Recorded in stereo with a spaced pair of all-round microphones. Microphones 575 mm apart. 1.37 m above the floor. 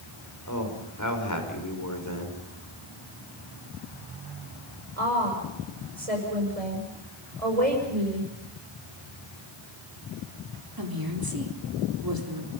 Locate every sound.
0.5 s a man speaking: 30° left (ahead or behind), 5 m
5.0 s a woman speaking: 90° right, 7 m
10.8 s a woman speaking: 35° right (ahead or behind), 4.5 m